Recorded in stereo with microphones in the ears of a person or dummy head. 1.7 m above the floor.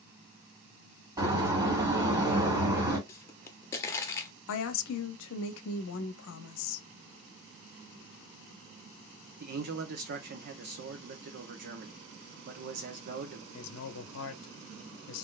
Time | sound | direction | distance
1.2 | a door slam | 15° right (ahead or behind) | 2.5 m
3.1 | a pop | 15° left (ahead or behind) | 0.8 m
4.5 | a woman speaking | 75° left (ahead or behind) | 0.8 m
9.4 | a man speaking | 55° right (ahead or behind) | 1.0 m
13.5 | a man speaking | 85° left | 0.7 m